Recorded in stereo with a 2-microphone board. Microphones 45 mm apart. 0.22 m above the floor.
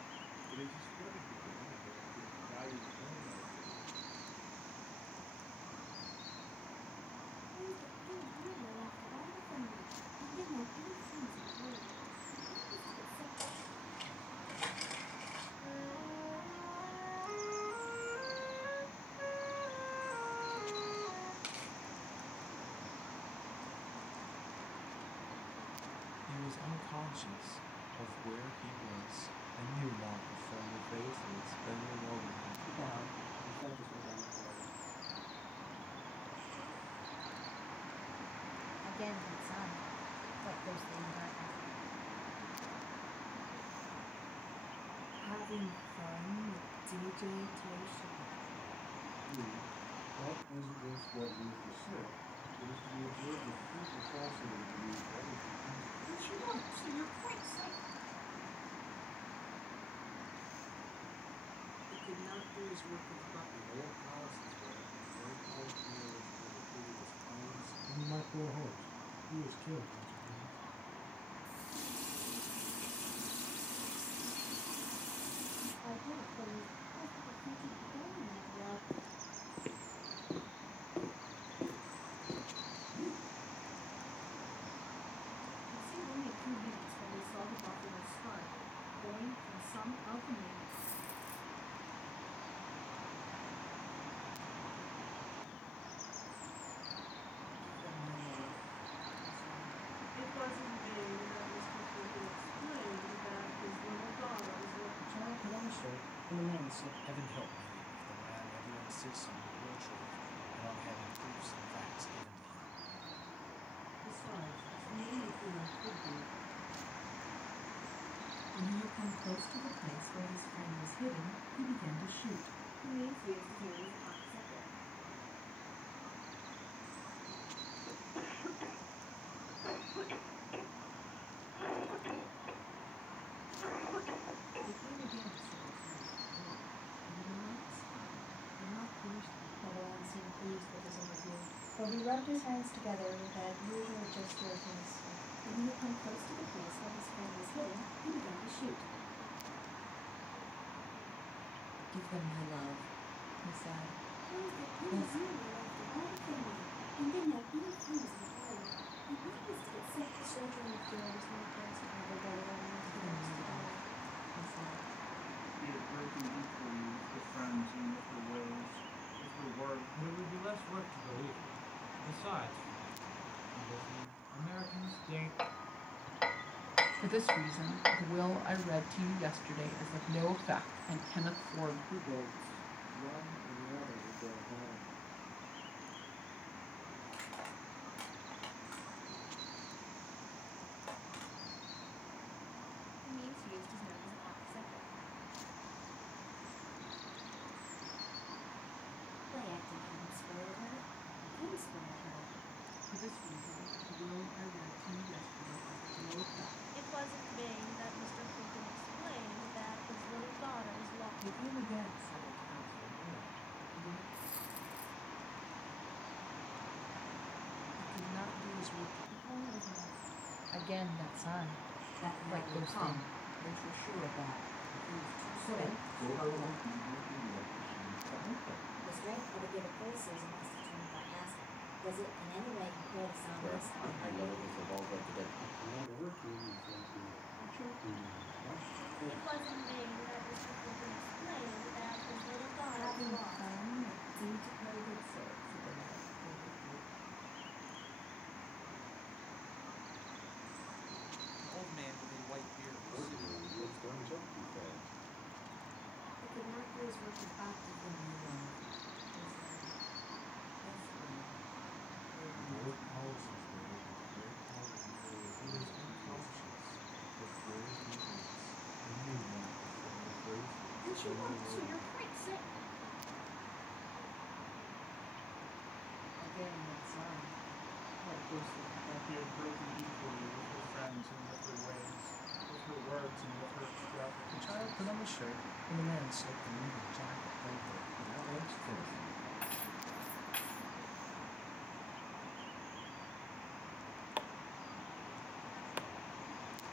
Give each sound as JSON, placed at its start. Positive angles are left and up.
{"t": 0.5, "sound": "a man speaking", "side_deg": -25, "distance_m": 4.0}
{"t": 7.4, "sound": "a woman speaking", "side_deg": -35, "distance_m": 1.9}
{"t": 13.4, "sound": "knocking", "side_deg": 10, "distance_m": 4.5}
{"t": 15.6, "sound": "a flute", "side_deg": -25, "distance_m": 2.0}
{"t": 21.4, "sound": "tearing paper", "side_deg": -30, "distance_m": 4.0}
{"t": 26.3, "sound": "a man speaking", "side_deg": -10, "distance_m": 1.0}
{"t": 32.7, "sound": "a man speaking", "side_deg": 35, "distance_m": 6.5}
{"t": 38.8, "sound": "a woman speaking", "side_deg": -25, "distance_m": 1.0}
{"t": 45.2, "sound": "a woman speaking", "side_deg": -50, "distance_m": 2.5}
{"t": 49.3, "sound": "a man speaking", "side_deg": 25, "distance_m": 6.5}
{"t": 56.1, "sound": "a woman speaking", "side_deg": 45, "distance_m": 2.0}
{"t": 61.9, "sound": "a woman speaking", "side_deg": -35, "distance_m": 3.0}
{"t": 63.5, "sound": "a man speaking", "side_deg": -45, "distance_m": 4.5}
{"t": 67.9, "sound": "a man speaking", "side_deg": -65, "distance_m": 2.5}
{"t": 71.5, "sound": "a running tap", "side_deg": 30, "distance_m": 6.0}
{"t": 75.8, "sound": "a woman speaking", "side_deg": 30, "distance_m": 5.0}
{"t": 78.9, "sound": "footsteps", "side_deg": 10, "distance_m": 0.8}
{"t": 82.9, "sound": "a whoosh", "side_deg": -65, "distance_m": 2.5}
{"t": 85.7, "sound": "a woman speaking", "side_deg": -25, "distance_m": 2.5}
{"t": 90.7, "sound": "a dropped coin", "side_deg": 50, "distance_m": 3.0}
{"t": 97.6, "sound": "a woman speaking", "side_deg": 30, "distance_m": 1.7}
{"t": 100.2, "sound": "a woman speaking", "side_deg": 40, "distance_m": 3.5}
{"t": 105.0, "sound": "a man speaking", "side_deg": -65, "distance_m": 4.0}
{"t": 107.0, "sound": "a man speaking", "side_deg": -10, "distance_m": 1.2}
{"t": 114.0, "sound": "a woman speaking", "side_deg": -5, "distance_m": 2.5}
{"t": 118.5, "sound": "a woman speaking", "side_deg": 45, "distance_m": 1.8}
{"t": 122.8, "sound": "a woman speaking", "side_deg": -30, "distance_m": 1.8}
{"t": 127.9, "sound": "a cough", "side_deg": 15, "distance_m": 1.6}
{"t": 134.7, "sound": "a woman speaking", "side_deg": 20, "distance_m": 2.5}
{"t": 139.6, "sound": "a woman speaking", "side_deg": 25, "distance_m": 7.0}
{"t": 145.4, "sound": "a woman speaking", "side_deg": -15, "distance_m": 1.9}
{"t": 151.9, "sound": "a woman speaking", "side_deg": 10, "distance_m": 1.2}
{"t": 154.2, "sound": "a woman speaking", "side_deg": 45, "distance_m": 4.0}
{"t": 160.2, "sound": "a woman speaking", "side_deg": 20, "distance_m": 5.5}
{"t": 162.8, "sound": "a woman speaking", "side_deg": 15, "distance_m": 1.5}
{"t": 165.6, "sound": "a man speaking", "side_deg": 40, "distance_m": 2.0}
{"t": 169.9, "sound": "a man speaking", "side_deg": -25, "distance_m": 2.0}
{"t": 175.4, "sound": "hammering", "side_deg": 15, "distance_m": 0.6}
{"t": 177.0, "sound": "a woman speaking", "side_deg": -25, "distance_m": 1.6}
{"t": 181.9, "sound": "a man speaking", "side_deg": -60, "distance_m": 5.0}
{"t": 187.1, "sound": "crushing", "side_deg": 15, "distance_m": 4.5}
{"t": 193.0, "sound": "a woman speaking", "side_deg": -15, "distance_m": 1.6}
{"t": 199.3, "sound": "a woman speaking", "side_deg": 35, "distance_m": 5.5}
{"t": 202.9, "sound": "a woman speaking", "side_deg": -25, "distance_m": 3.5}
{"t": 206.7, "sound": "a woman speaking", "side_deg": 15, "distance_m": 1.2}
{"t": 211.2, "sound": "a woman speaking", "side_deg": 40, "distance_m": 1.4}
{"t": 214.1, "sound": "a dropped coin", "side_deg": -25, "distance_m": 1.1}
{"t": 217.8, "sound": "a woman speaking", "side_deg": 10, "distance_m": 1.0}
{"t": 219.1, "sound": "a woman speaking", "side_deg": 30, "distance_m": 1.4}
{"t": 220.5, "sound": "a woman speaking", "side_deg": -20, "distance_m": 1.0}
{"t": 222.0, "sound": "a woman speaking", "side_deg": 45, "distance_m": 2.0}
{"t": 225.5, "sound": "a man speaking", "side_deg": 30, "distance_m": 5.5}
{"t": 228.8, "sound": "a woman speaking", "side_deg": -40, "distance_m": 4.0}
{"t": 233.4, "sound": "a man speaking", "side_deg": 35, "distance_m": 4.5}
{"t": 235.4, "sound": "a man speaking", "side_deg": 40, "distance_m": 5.5}
{"t": 239.1, "sound": "a woman speaking", "side_deg": 35, "distance_m": 1.8}
{"t": 242.7, "sound": "a woman speaking", "side_deg": 35, "distance_m": 1.5}
{"t": 244.6, "sound": "a woman speaking", "side_deg": 50, "distance_m": 4.5}
{"t": 251.4, "sound": "a man speaking", "side_deg": 0, "distance_m": 1.4}
{"t": 252.9, "sound": "a man speaking", "side_deg": 40, "distance_m": 6.5}
{"t": 256.2, "sound": "a woman speaking", "side_deg": -5, "distance_m": 2.5}
{"t": 257.6, "sound": "a woman speaking", "side_deg": -40, "distance_m": 2.5}
{"t": 262.3, "sound": "a man speaking", "side_deg": 55, "distance_m": 3.5}
{"t": 265.4, "sound": "a man speaking", "side_deg": -55, "distance_m": 3.0}
{"t": 270.8, "sound": "a woman speaking", "side_deg": 30, "distance_m": 3.0}
{"t": 276.2, "sound": "a woman speaking", "side_deg": 35, "distance_m": 6.0}
{"t": 279.1, "sound": "a man speaking", "side_deg": 5, "distance_m": 3.0}
{"t": 284.3, "sound": "a man speaking", "side_deg": 10, "distance_m": 1.5}
{"t": 288.0, "sound": "a man speaking", "side_deg": 30, "distance_m": 1.3}
{"t": 289.4, "sound": "keys jangling", "side_deg": 30, "distance_m": 0.7}
{"t": 294.2, "sound": "chopping", "side_deg": -40, "distance_m": 0.6}